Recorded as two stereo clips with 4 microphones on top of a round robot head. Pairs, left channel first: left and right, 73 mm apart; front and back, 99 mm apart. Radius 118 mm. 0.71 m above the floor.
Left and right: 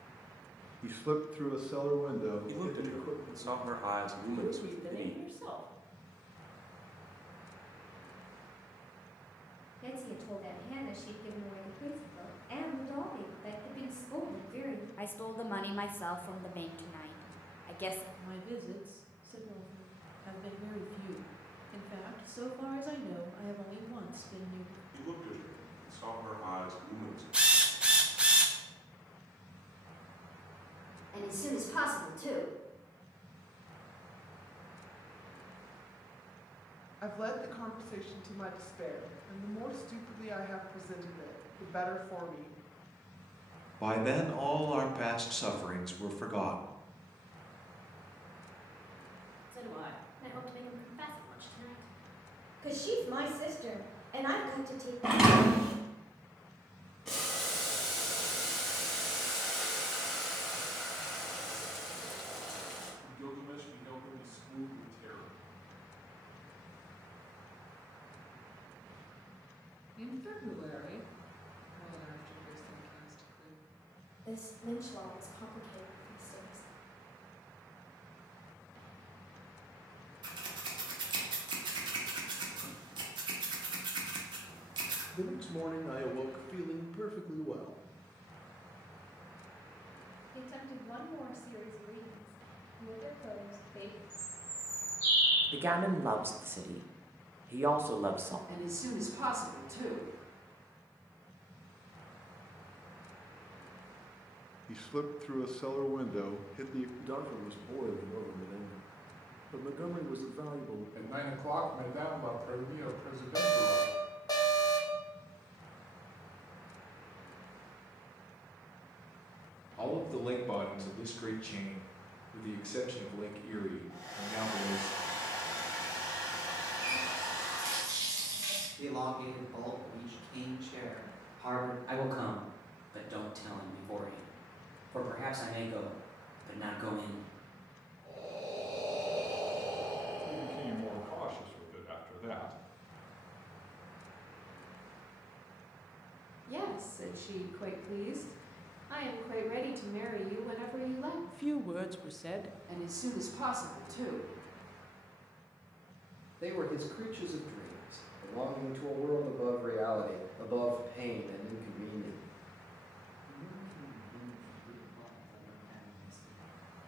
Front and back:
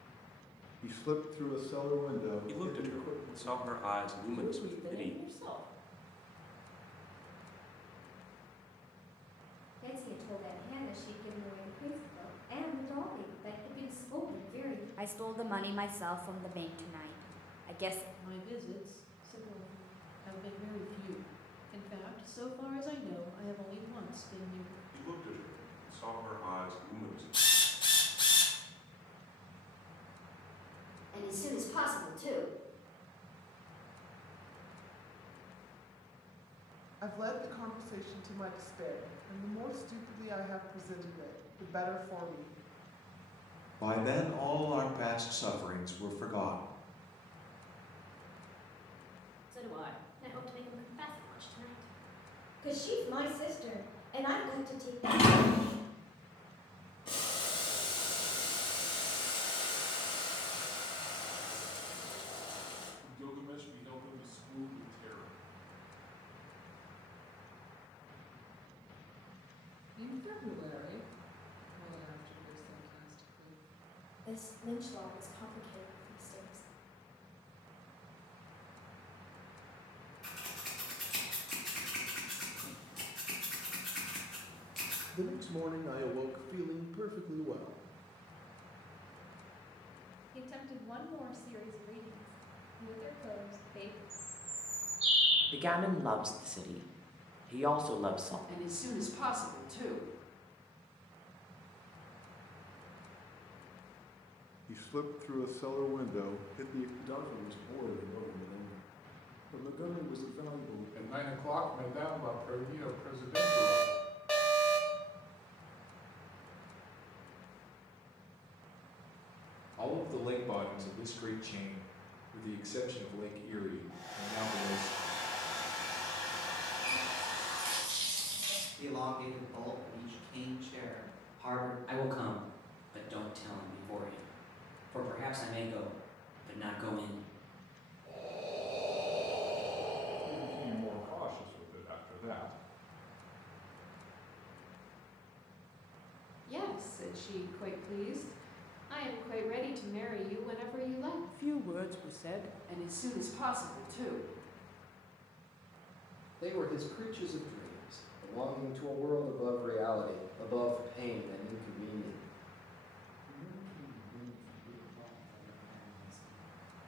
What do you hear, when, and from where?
0.8 s a man speaking: 60° right, 0.5 m; by 3.5 s 5° left, 1.5 m
2.5 s a man speaking: 85° right, 0.6 m
4.3 s a woman speaking: 150° right, 1.0 m
9.8 s a woman speaking: 25° left, 1.0 m
15.0 s a woman speaking: 125° left, 0.5 m
18.2 s a woman speaking: 60° right, 0.8 m
24.9 s a man speaking: 110° right, 1.8 m
27.3 s a drill: 15° right, 0.7 m
31.1 s a woman speaking: 30° left, 1.8 m
37.0 s a woman speaking: 160° left, 0.8 m
43.8 s a man speaking: 10° left, 0.9 m
49.5 s a woman speaking: 110° right, 1.1 m
52.6 s a woman speaking: 50° right, 1.4 m
55.0 s a thud: 10° right, 0.8 m
57.0 s boiling: 5° left, 1.3 m
63.0 s a man speaking: 140° right, 2 m
70.0 s a woman speaking: 170° right, 1.1 m
74.2 s a woman speaking: 50° left, 1.8 m
80.2 s scissors: 90° right, 0.6 m
85.1 s a man speaking: 160° left, 0.6 m
90.3 s a woman speaking: 90° left, 1.1 m
94.1 s a bird: 160° right, 0.7 m
95.5 s a woman speaking: 105° right, 0.6 m
98.5 s a woman speaking: 100° right, 1.1 m
104.7 s a man speaking: 20° left, 0.5 m
107.0 s a man speaking: 25° right, 0.8 m
111.0 s a man speaking: 70° right, 1.3 m
113.3 s an alarm: 80° left, 1.0 m
119.8 s a man speaking: 25° left, 0.9 m
123.9 s a hair dryer: 50° left, 1.9 m
126.8 s a running tap: 135° right, 0.8 m
128.8 s a man speaking: 115° right, 2 m
131.9 s a man speaking: 90° right, 1.4 m
138.0 s breathing: 135° right, 2 m
140.3 s a man speaking: 175° left, 1.1 m
146.5 s a woman speaking: 75° right, 0.9 m
151.3 s a woman speaking: 5° left, 0.5 m
152.7 s a woman speaking: 110° right, 0.9 m
156.4 s a man speaking: 25° right, 1.0 m
163.3 s a man speaking: 140° right, 2.5 m